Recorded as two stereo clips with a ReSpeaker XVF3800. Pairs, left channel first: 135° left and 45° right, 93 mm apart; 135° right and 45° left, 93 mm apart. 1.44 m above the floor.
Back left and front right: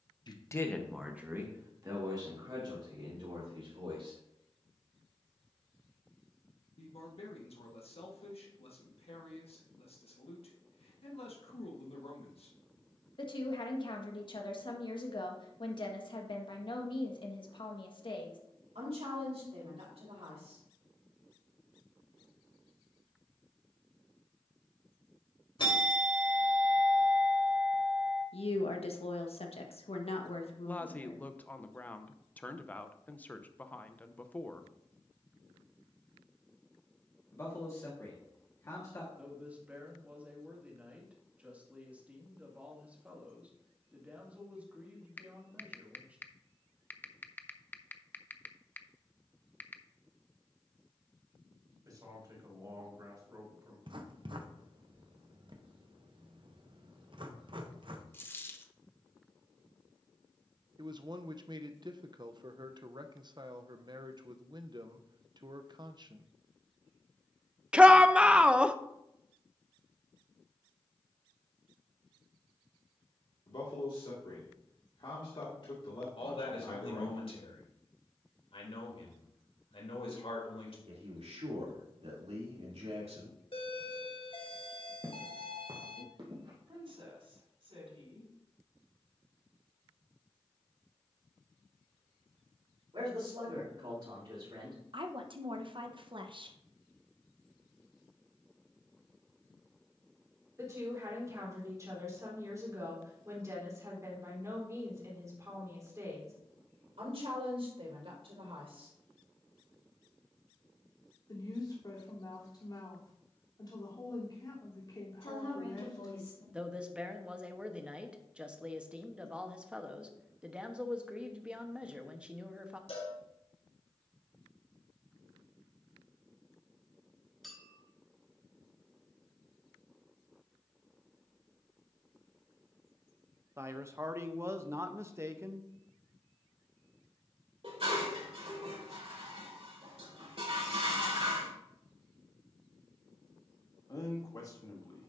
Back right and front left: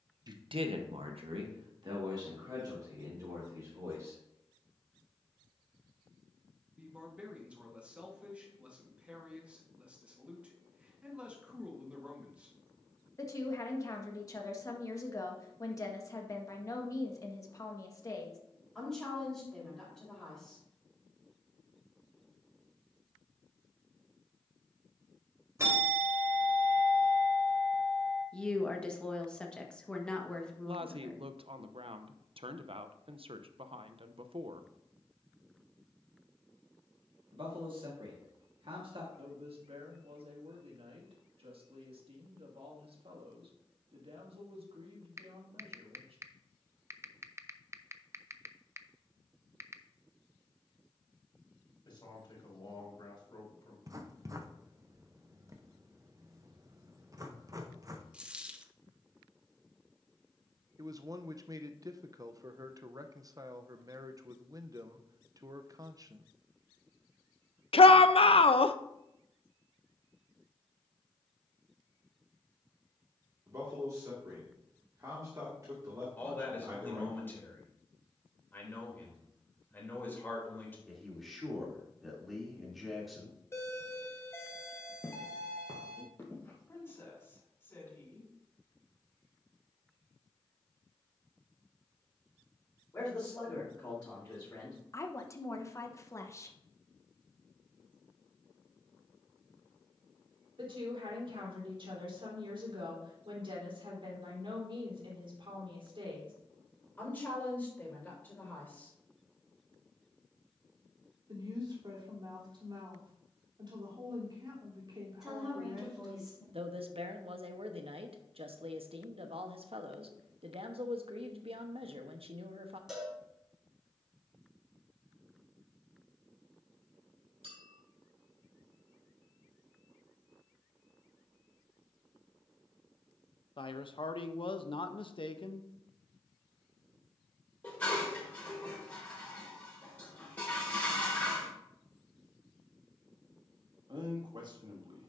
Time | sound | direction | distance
0.3 | a man speaking | 90° left | 1.1 m
6.8 | a man speaking | 120° left | 1.5 m
13.2 | a woman speaking | 170° left | 1.5 m
18.8 | a woman speaking | 50° right | 4 m
25.6 | a bell | 105° left | 3.5 m
28.3 | a woman speaking | 145° left | 1.4 m
30.6 | a woman speaking | 60° left | 0.7 m
37.3 | a man speaking | 75° left | 1.5 m
39.2 | a man speaking | 30° left | 2 m
45.2 | typing on a keyboard | 80° left | 0.5 m
51.9 | a man speaking | 95° right | 3.5 m
53.9 | writing | 10° right | 0.8 m
58.1 | a dropped coin | 105° left | 0.7 m
60.8 | a man speaking | 5° right | 0.7 m
67.7 | a shout | 125° right | 0.6 m
73.5 | a man speaking | 100° left | 2 m
76.2 | a man speaking | 155° left | 3 m
80.9 | a man speaking | 45° right | 3 m
83.5 | a doorbell | 160° left | 1.3 m
85.0 | footsteps | 85° right | 2.5 m
86.7 | a woman speaking | 75° right | 5 m
92.9 | a man speaking | 70° right | 3.5 m
94.9 | a woman speaking | 75° right | 1.0 m
100.6 | a woman speaking | 15° left | 3.5 m
107.0 | a woman speaking | 65° right | 5 m
111.3 | a woman speaking | 85° left | 3.5 m
115.2 | a woman speaking | 125° left | 4 m
116.5 | a man speaking | 35° left | 1.1 m
122.9 | a cowbell | 130° left | 4 m
127.4 | a clink | 45° left | 3.5 m
133.6 | a man speaking | 110° right | 0.7 m
137.6 | dishes clattering | 60° right | 4 m
143.9 | a man speaking | 80° left | 2 m